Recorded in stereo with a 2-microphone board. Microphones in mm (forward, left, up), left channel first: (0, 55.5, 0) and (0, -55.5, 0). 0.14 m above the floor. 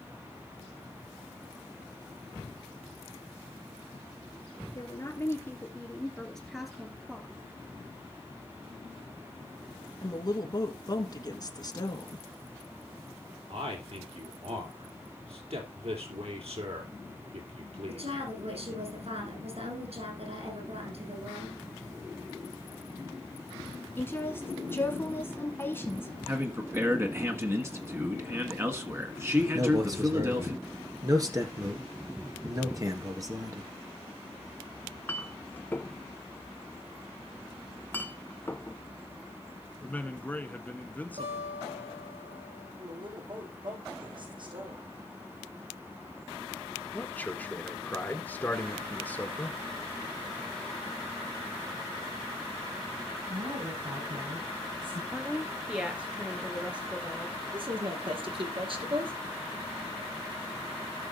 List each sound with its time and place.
4.8 s a woman speaking: 30° left (ahead or behind), 2.5 m; by 7.3 s 10° right (ahead or behind), 2.5 m
10.0 s a woman speaking: 40° left (ahead or behind), 1.8 m
13.5 s a man speaking: 65° right (ahead or behind), 3.5 m
17.9 s a woman speaking: 70° right (ahead or behind), 6.5 m
24.0 s a woman speaking: 20° left (ahead or behind), 1.1 m
26.3 s a man speaking: 25° right (ahead or behind), 1.5 m
29.5 s a man speaking: 35° right (ahead or behind), 2 m
35.1 s a clink: 20° left (ahead or behind), 0.6 m
39.8 s a man speaking: 15° left (ahead or behind), 1.1 m
41.2 s a guitar: 70° right (ahead or behind), 10 m
42.8 s a woman speaking: 45° right (ahead or behind), 6 m
46.9 s a man speaking: 15° left (ahead or behind), 1.4 m
53.3 s a woman speaking: 60° right (ahead or behind), 6.5 m
55.1 s a woman speaking: 10° right (ahead or behind), 3 m
57.5 s a woman speaking: 55° right (ahead or behind), 2.5 m